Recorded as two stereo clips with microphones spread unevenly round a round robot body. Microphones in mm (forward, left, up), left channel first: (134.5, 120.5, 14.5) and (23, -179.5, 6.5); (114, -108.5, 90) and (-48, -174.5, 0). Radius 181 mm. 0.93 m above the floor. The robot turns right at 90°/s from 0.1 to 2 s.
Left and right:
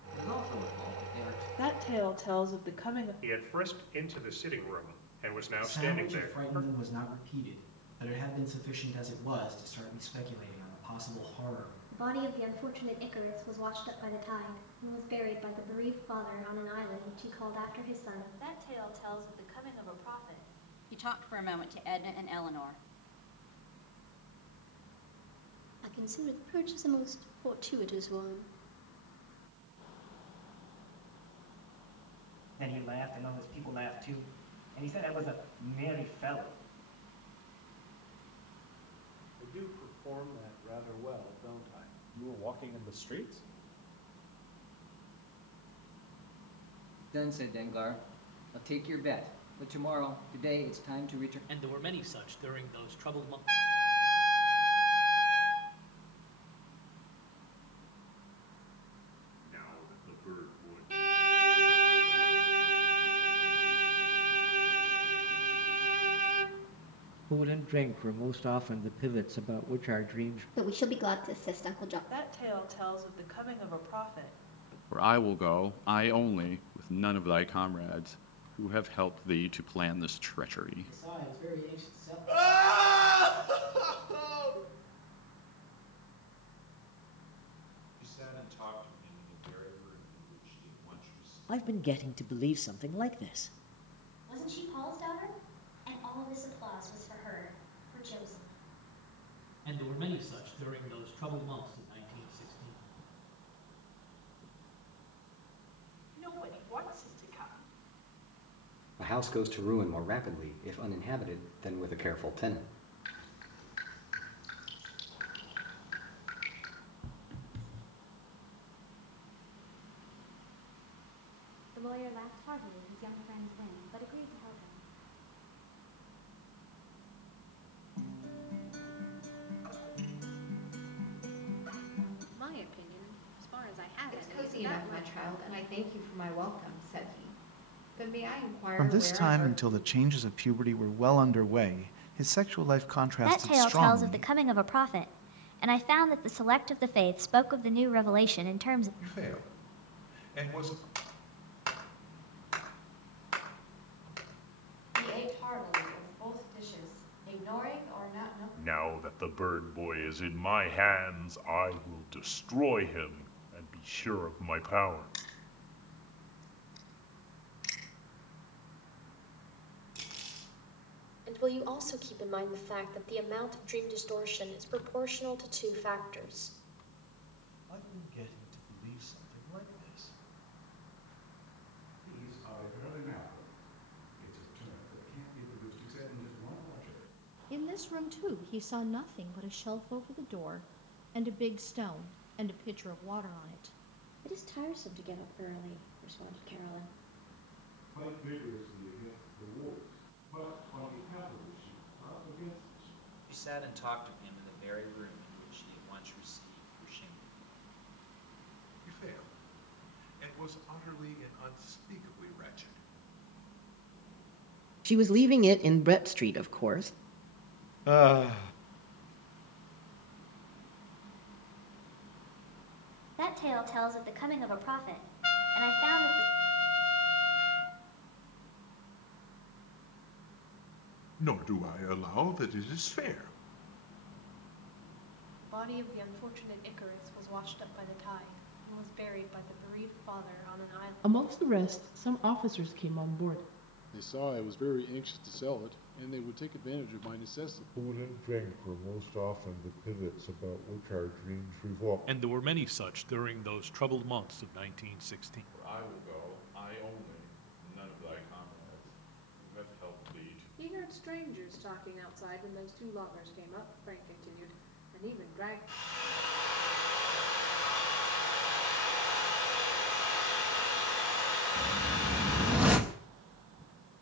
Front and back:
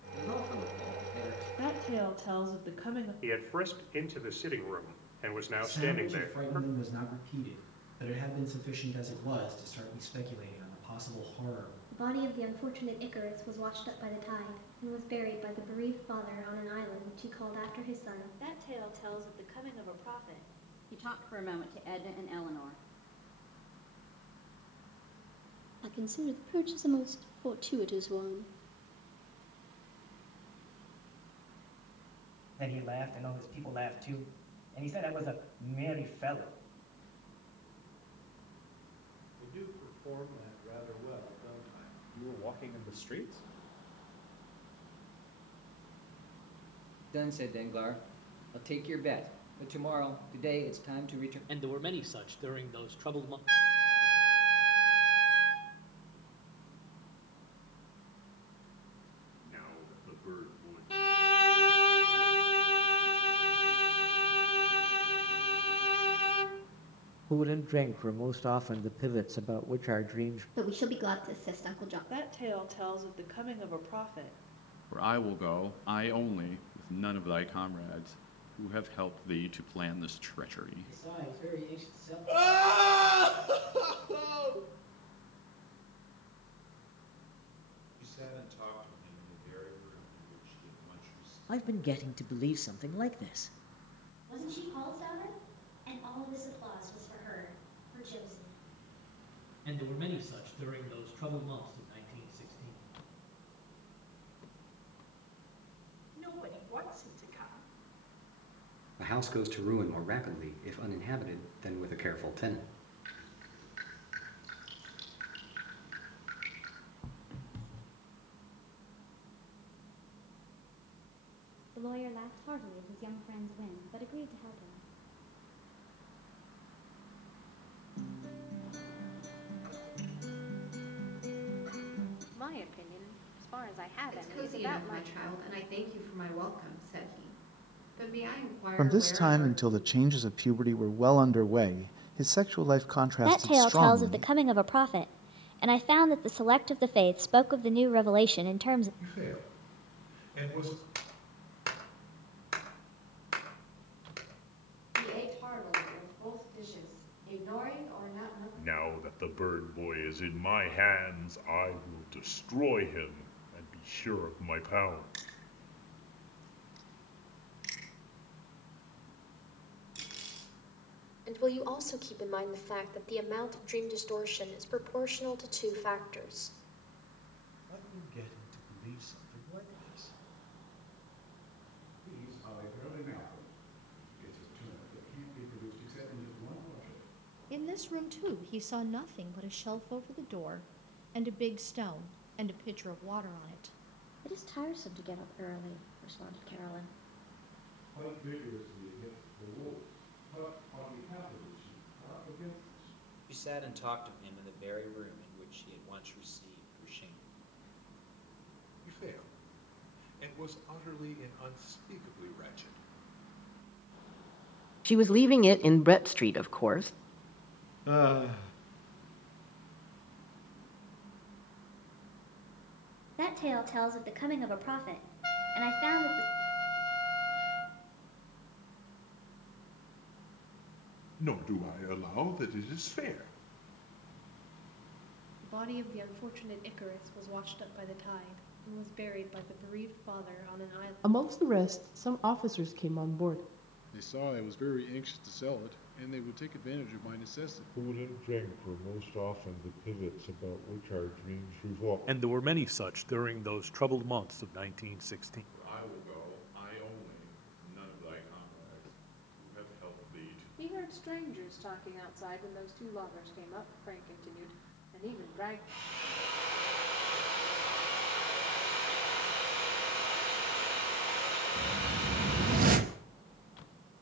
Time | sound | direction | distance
0.1 | a man speaking | 15° left | 7 m
1.6 | a woman speaking | 110° left | 2.0 m
3.2 | a man speaking | 85° right | 3 m
5.6 | a man speaking | 165° right | 6.5 m
11.9 | a woman speaking | 165° right | 2 m
18.4 | a woman speaking | 120° right | 4 m
20.9 | a woman speaking | 110° left | 1.1 m
25.8 | a woman speaking | 100° right | 2 m
32.6 | a man speaking | 90° right | 6.5 m
39.4 | a man speaking | 165° left | 3.5 m
42.1 | a man speaking | 35° right | 1.9 m
47.1 | a man speaking | 170° right | 1.9 m
51.5 | a man speaking | 95° right | 2.0 m
53.5 | a trumpet | 145° right | 4 m
59.4 | a man speaking | 110° right | 6.5 m
60.9 | a violin | 45° right | 1.0 m
67.3 | a man speaking | 160° right | 0.8 m
70.6 | a woman speaking | 145° left | 1.2 m
72.1 | a woman speaking | 115° right | 2 m
74.9 | a man speaking | 25° left | 0.5 m
80.8 | a man speaking | 165° left | 7 m
82.3 | crying | 105° right | 2.5 m
88.0 | a man speaking | 155° right | 5 m
91.5 | a man speaking | 50° left | 0.7 m
94.3 | a woman speaking | 145° left | 6.5 m
99.7 | a man speaking | 155° right | 6.5 m
106.2 | a woman speaking | 135° right | 7 m
109.0 | a man speaking | 175° left | 1.7 m
113.0 | dripping | 150° left | 4.5 m
117.0 | footsteps | 65° right | 1.8 m
121.8 | a woman speaking | 115° right | 1.8 m
128.0 | a guitar | 130° right | 6.5 m
132.3 | a woman speaking | 60° right | 2.5 m
134.1 | a woman speaking | straight behind | 4 m
138.8 | a man speaking | 100° right | 0.6 m
143.2 | a woman speaking | 130° right | 0.6 m
149.0 | a man speaking | 160° left | 3.5 m
150.9 | a clap | 140° right | 3 m
155.0 | a woman speaking | 145° left | 5.5 m
158.6 | a man speaking | 20° right | 1.4 m
165.1 | crushing | 150° left | 2.5 m
169.9 | cutlery clinking | 155° right | 4 m
171.3 | a woman speaking | 55° right | 4 m
177.7 | a man speaking | 125° right | 4.5 m
182.0 | a man speaking | 175° left | 9.5 m
187.5 | a woman speaking | straight behind | 0.7 m
194.2 | a woman speaking | 45° right | 1.8 m
197.9 | a man speaking | 135° left | 9 m
203.3 | a man speaking | 105° right | 3.5 m
208.8 | a man speaking | 110° right | 3.5 m
214.8 | a man speaking | 120° right | 0.5 m
217.9 | laughter | 50° left | 0.8 m
223.2 | a woman speaking | 140° right | 2.5 m
225.2 | a trumpet | 35° left | 0.9 m
231.2 | a man speaking | 80° left | 1.0 m
235.4 | a woman speaking | 130° right | 2 m
241.0 | a woman speaking | 155° right | 1.1 m
243.9 | a man speaking | straight ahead | 0.8 m
247.8 | a man speaking | 35° right | 3.5 m
252.1 | a man speaking | 100° right | 0.6 m
255.5 | a man speaking | straight behind | 3.5 m
260.6 | a woman speaking | 60° right | 3.5 m
265.7 | a drill | 150° left | 7.5 m
271.6 | a whoosh | 165° left | 0.5 m